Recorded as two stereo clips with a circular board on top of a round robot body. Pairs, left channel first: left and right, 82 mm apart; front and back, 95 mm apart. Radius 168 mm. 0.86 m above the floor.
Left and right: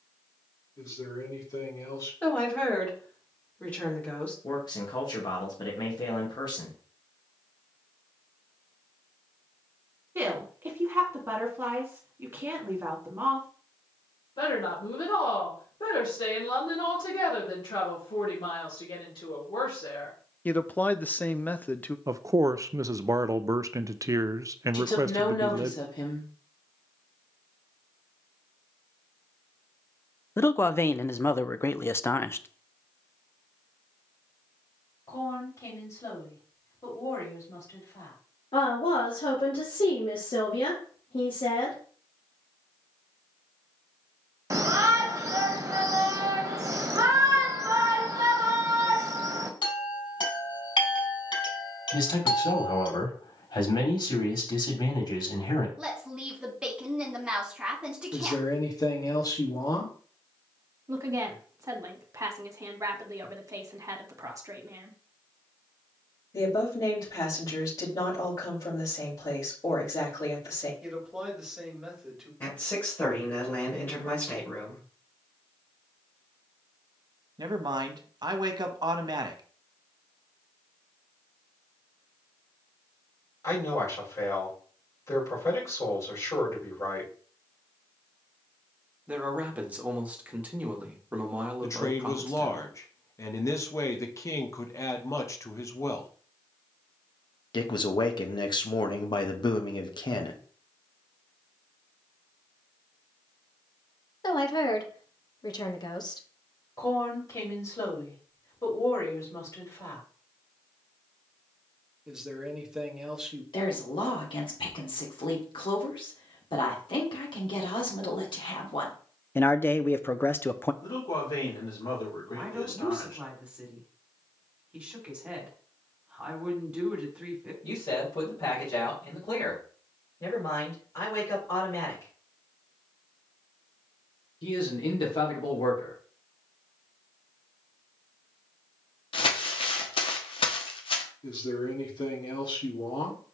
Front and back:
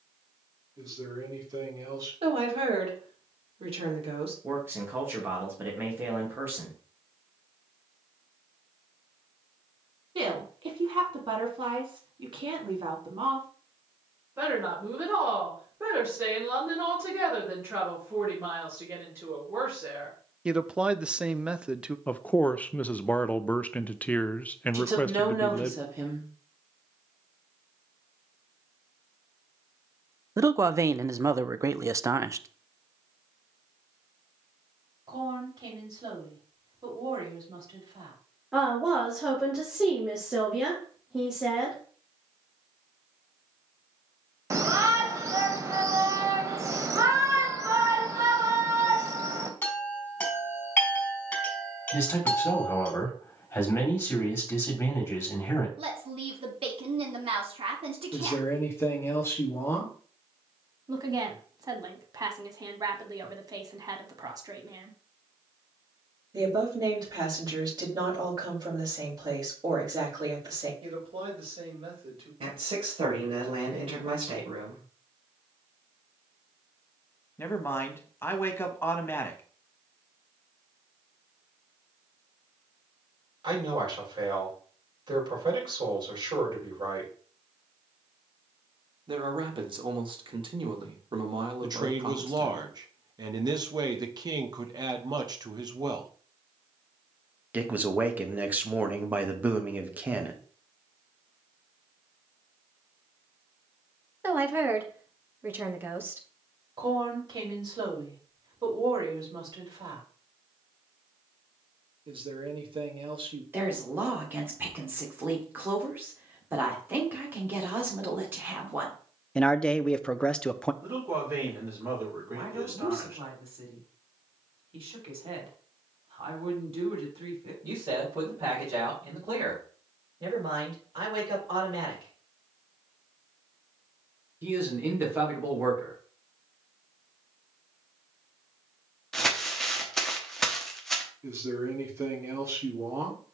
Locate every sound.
0.8 s a man speaking: 135° left, 4.5 m
2.2 s a woman speaking: 165° left, 3 m
4.4 s a man speaking: 115° left, 2 m
10.2 s a woman speaking: 150° right, 2.5 m
14.4 s a woman speaking: 115° left, 3.5 m
20.4 s a man speaking: 115° left, 0.7 m
22.1 s a man speaking: 70° right, 0.6 m
24.7 s a woman speaking: 120° left, 2 m
30.4 s a man speaking: 135° left, 0.6 m
35.1 s a woman speaking: 140° left, 5.5 m
38.5 s a woman speaking: 95° left, 1.9 m
44.5 s a shout: 130° right, 1.6 m
49.6 s a chime: 75° left, 4 m
51.9 s a man speaking: 65° left, 3 m
55.8 s a woman speaking: 170° right, 2 m
58.1 s a man speaking: 60° left, 1.6 m
60.9 s a woman speaking: 135° right, 1.7 m
66.3 s a woman speaking: 140° left, 5 m
70.8 s a man speaking: 175° right, 3.5 m
72.4 s a man speaking: 155° left, 3.5 m
77.4 s a man speaking: 65° right, 1.4 m
83.4 s a man speaking: 140° left, 5 m
89.1 s a man speaking: 160° right, 1.8 m
91.6 s a man speaking: 140° left, 1.3 m
97.5 s a man speaking: 110° left, 1.3 m
104.2 s a woman speaking: 115° left, 1.6 m
106.8 s a woman speaking: 140° left, 5 m
112.1 s a man speaking: 170° right, 1.7 m
113.5 s a woman speaking: 110° left, 2.5 m
119.3 s a man speaking: 70° left, 0.8 m
120.8 s a man speaking: 115° left, 3.5 m
122.3 s a woman speaking: 165° right, 3 m
127.6 s a man speaking: 130° left, 4 m
130.2 s a man speaking: 145° left, 5 m
134.4 s a man speaking: 115° left, 2.5 m
139.1 s crumpling: 85° left, 1.1 m
141.2 s a man speaking: 120° left, 2.5 m